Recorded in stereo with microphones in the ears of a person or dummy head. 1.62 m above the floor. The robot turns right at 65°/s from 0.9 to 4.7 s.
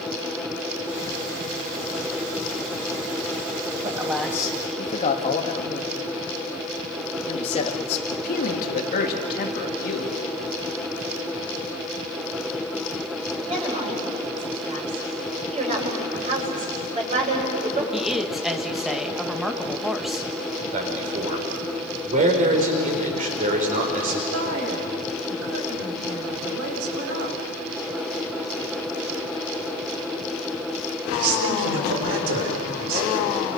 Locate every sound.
3.8 s a man speaking: 20° right (ahead or behind), 2.5 m; by 8.0 s 35° left (ahead or behind), 2.5 m
8.1 s a man speaking: 45° left (ahead or behind), 3.5 m
13.5 s a woman speaking: 35° right (ahead or behind), 8 m
17.9 s a woman speaking: centre (ahead or behind), 1.6 m
20.7 s a man speaking: 40° right (ahead or behind), 5.5 m
24.3 s a woman speaking: 85° right, 7.5 m
31.1 s a man speaking: 70° right (ahead or behind), 6 m